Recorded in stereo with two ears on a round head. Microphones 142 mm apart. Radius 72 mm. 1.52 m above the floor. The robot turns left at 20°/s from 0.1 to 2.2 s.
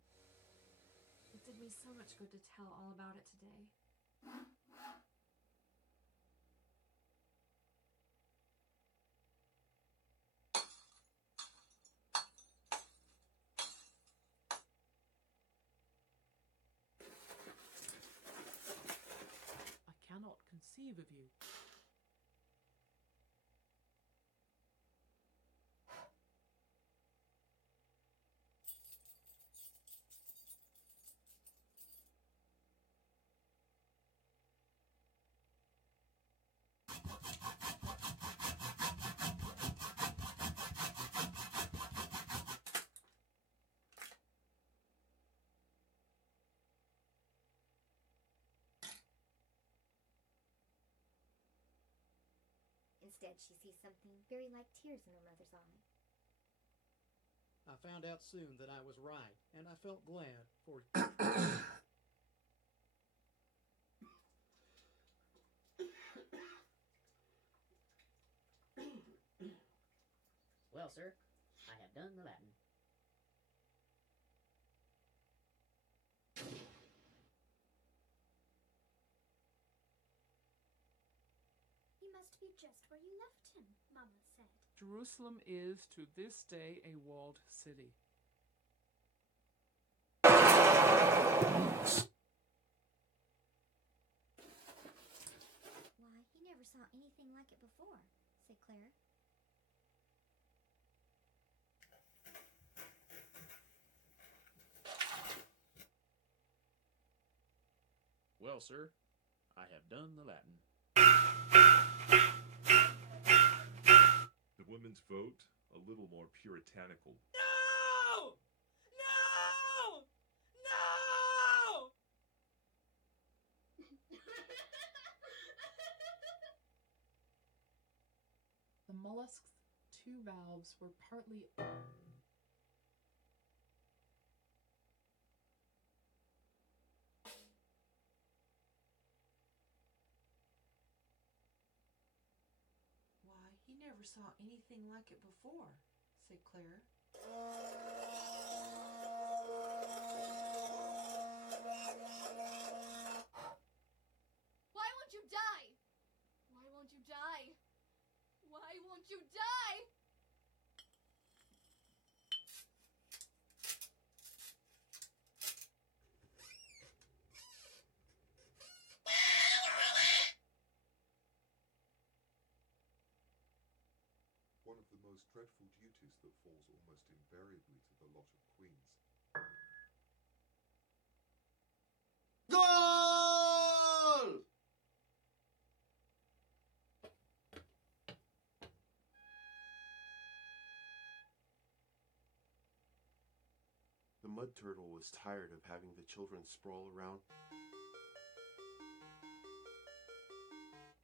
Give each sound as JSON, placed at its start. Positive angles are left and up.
{"t": 1.3, "sound": "a woman speaking", "side_deg": 10, "distance_m": 1.8}
{"t": 4.2, "sound": "sawing", "side_deg": 20, "distance_m": 0.5}
{"t": 10.5, "sound": "hammering", "side_deg": -40, "distance_m": 1.5}
{"t": 17.0, "sound": "running footsteps", "side_deg": -10, "distance_m": 1.7}
{"t": 19.9, "sound": "a woman speaking", "side_deg": -70, "distance_m": 0.6}
{"t": 21.4, "sound": "a gunshot", "side_deg": -80, "distance_m": 0.8}
{"t": 25.9, "sound": "breathing", "side_deg": -55, "distance_m": 0.9}
{"t": 28.6, "sound": "keys jangling", "side_deg": 5, "distance_m": 1.1}
{"t": 36.9, "sound": "sawing", "side_deg": -25, "distance_m": 1.9}
{"t": 42.7, "sound": "crushing", "side_deg": -20, "distance_m": 1.1}
{"t": 48.8, "sound": "a camera shutter", "side_deg": -20, "distance_m": 1.3}
{"t": 53.0, "sound": "a woman speaking", "side_deg": -50, "distance_m": 1.6}
{"t": 57.7, "sound": "a man speaking", "side_deg": 30, "distance_m": 0.6}
{"t": 60.9, "sound": "throat clearing", "side_deg": -50, "distance_m": 0.9}
{"t": 64.0, "sound": "a cough", "side_deg": -70, "distance_m": 1.9}
{"t": 70.7, "sound": "a man speaking", "side_deg": 0, "distance_m": 0.9}
{"t": 76.4, "sound": "an explosion", "side_deg": -50, "distance_m": 1.4}
{"t": 82.0, "sound": "a woman speaking", "side_deg": -70, "distance_m": 1.4}
{"t": 84.8, "sound": "a woman speaking", "side_deg": -10, "distance_m": 0.5}
{"t": 90.2, "sound": "a drill", "side_deg": -15, "distance_m": 0.5}
{"t": 94.4, "sound": "running footsteps", "side_deg": -30, "distance_m": 1.7}
{"t": 96.0, "sound": "a woman speaking", "side_deg": -55, "distance_m": 1.0}
{"t": 101.8, "sound": "a squeak", "side_deg": 50, "distance_m": 1.0}
{"t": 104.8, "sound": "a splash", "side_deg": -30, "distance_m": 1.0}
{"t": 108.4, "sound": "a man speaking", "side_deg": -35, "distance_m": 0.6}
{"t": 111.0, "sound": "hammering", "side_deg": -45, "distance_m": 0.5}
{"t": 114.6, "sound": "a man speaking", "side_deg": -60, "distance_m": 0.8}
{"t": 117.3, "sound": "a scream", "side_deg": 30, "distance_m": 0.7}
{"t": 123.8, "sound": "laughter", "side_deg": -60, "distance_m": 1.4}
{"t": 128.9, "sound": "a woman speaking", "side_deg": -70, "distance_m": 1.5}
{"t": 131.6, "sound": "a piano", "side_deg": 65, "distance_m": 0.9}
{"t": 137.2, "sound": "a snare drum", "side_deg": 10, "distance_m": 1.0}
{"t": 143.2, "sound": "a woman speaking", "side_deg": -55, "distance_m": 2.0}
{"t": 147.1, "sound": "a blender", "side_deg": -45, "distance_m": 1.4}
{"t": 153.3, "sound": "breathing", "side_deg": -25, "distance_m": 1.6}
{"t": 154.8, "sound": "a shout", "side_deg": -25, "distance_m": 0.8}
{"t": 160.8, "sound": "a clink", "side_deg": -5, "distance_m": 0.6}
{"t": 162.5, "sound": "a camera shutter", "side_deg": -25, "distance_m": 1.5}
{"t": 166.0, "sound": "a squeak", "side_deg": -15, "distance_m": 1.7}
{"t": 169.1, "sound": "a shout", "side_deg": 40, "distance_m": 0.7}
{"t": 174.7, "sound": "a man speaking", "side_deg": -40, "distance_m": 1.1}
{"t": 179.3, "sound": "a piano", "side_deg": -15, "distance_m": 0.6}
{"t": 182.5, "sound": "a shout", "side_deg": -65, "distance_m": 1.5}
{"t": 187.0, "sound": "footsteps", "side_deg": 15, "distance_m": 1.6}
{"t": 189.1, "sound": "a trumpet", "side_deg": -35, "distance_m": 0.9}
{"t": 194.2, "sound": "a man speaking", "side_deg": -10, "distance_m": 0.7}
{"t": 197.3, "sound": "a ringtone", "side_deg": -15, "distance_m": 0.8}